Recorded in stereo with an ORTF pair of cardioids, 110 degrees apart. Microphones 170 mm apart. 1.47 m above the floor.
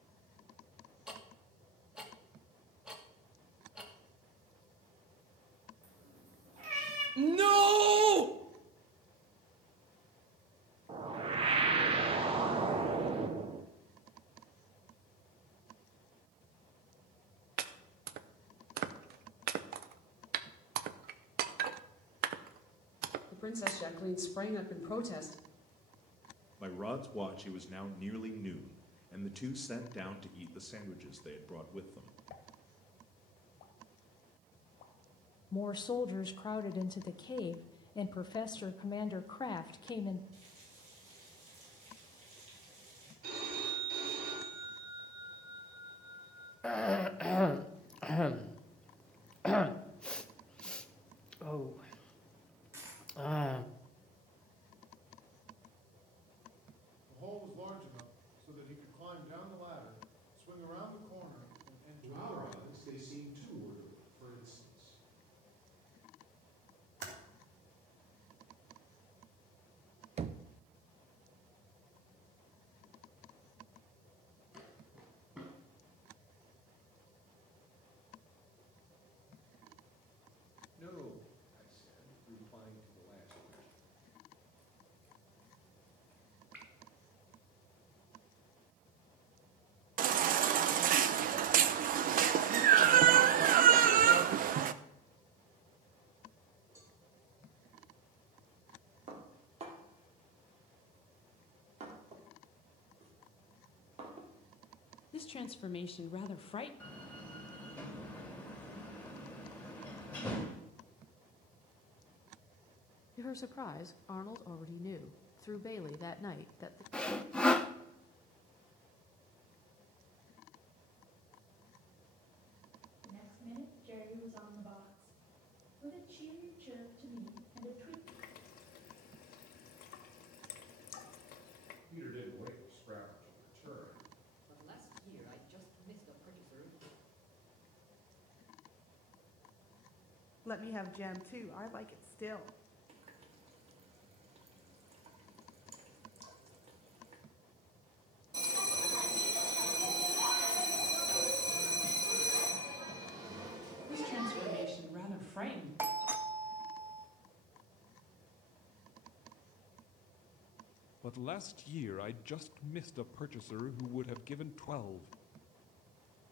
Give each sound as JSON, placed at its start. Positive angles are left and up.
{"t": 1.1, "sound": "ticking", "azimuth_deg": -5, "distance_m": 2.0}
{"t": 5.8, "sound": "a cat meowing", "azimuth_deg": -40, "distance_m": 8.0}
{"t": 7.2, "sound": "a shout", "azimuth_deg": -35, "distance_m": 1.2}
{"t": 10.9, "sound": "a whoosh", "azimuth_deg": -35, "distance_m": 1.3}
{"t": 17.6, "sound": "chopping", "azimuth_deg": -65, "distance_m": 0.8}
{"t": 23.3, "sound": "a woman speaking", "azimuth_deg": 15, "distance_m": 2.5}
{"t": 26.6, "sound": "a man speaking", "azimuth_deg": 0, "distance_m": 2.0}
{"t": 32.3, "sound": "a pop", "azimuth_deg": 70, "distance_m": 1.7}
{"t": 35.5, "sound": "a woman speaking", "azimuth_deg": 25, "distance_m": 1.1}
{"t": 40.3, "sound": "a running tap", "azimuth_deg": -45, "distance_m": 7.0}
{"t": 43.2, "sound": "a phone ringing", "azimuth_deg": -65, "distance_m": 5.0}
{"t": 46.6, "sound": "a cough", "azimuth_deg": 5, "distance_m": 1.1}
{"t": 52.7, "sound": "a dropped coin", "azimuth_deg": -15, "distance_m": 4.5}
{"t": 57.1, "sound": "a man speaking", "azimuth_deg": -45, "distance_m": 4.0}
{"t": 62.0, "sound": "a man speaking", "azimuth_deg": -65, "distance_m": 3.5}
{"t": 67.0, "sound": "typing on a keyboard", "azimuth_deg": -65, "distance_m": 3.0}
{"t": 70.2, "sound": "knocking", "azimuth_deg": -40, "distance_m": 0.8}
{"t": 74.5, "sound": "footsteps", "azimuth_deg": -5, "distance_m": 5.5}
{"t": 80.8, "sound": "a man speaking", "azimuth_deg": 5, "distance_m": 2.5}
{"t": 83.3, "sound": "a crack", "azimuth_deg": -10, "distance_m": 4.0}
{"t": 90.0, "sound": "a baby crying", "azimuth_deg": -60, "distance_m": 0.8}
{"t": 96.8, "sound": "a cowbell", "azimuth_deg": -15, "distance_m": 4.0}
{"t": 99.1, "sound": "dishes clattering", "azimuth_deg": -40, "distance_m": 3.0}
{"t": 105.1, "sound": "a woman speaking", "azimuth_deg": 35, "distance_m": 1.2}
{"t": 106.8, "sound": "a door slam", "azimuth_deg": 10, "distance_m": 2.5}
{"t": 113.2, "sound": "a woman speaking", "azimuth_deg": 20, "distance_m": 0.8}
{"t": 116.9, "sound": "sawing", "azimuth_deg": 5, "distance_m": 0.9}
{"t": 123.0, "sound": "a woman speaking", "azimuth_deg": -10, "distance_m": 8.0}
{"t": 128.1, "sound": "a running tap", "azimuth_deg": 65, "distance_m": 1.4}
{"t": 131.9, "sound": "a man speaking", "azimuth_deg": -40, "distance_m": 6.0}
{"t": 134.5, "sound": "a man speaking", "azimuth_deg": -65, "distance_m": 4.0}
{"t": 136.8, "sound": "a snare drum", "azimuth_deg": -40, "distance_m": 8.0}
{"t": 140.4, "sound": "a woman speaking", "azimuth_deg": 15, "distance_m": 1.2}
{"t": 142.9, "sound": "a running tap", "azimuth_deg": -40, "distance_m": 2.0}
{"t": 148.3, "sound": "a bell", "azimuth_deg": -20, "distance_m": 2.5}
{"t": 153.9, "sound": "a woman speaking", "azimuth_deg": 0, "distance_m": 4.0}
{"t": 155.8, "sound": "a doorbell", "azimuth_deg": -10, "distance_m": 0.9}
{"t": 161.0, "sound": "a man speaking", "azimuth_deg": 50, "distance_m": 0.6}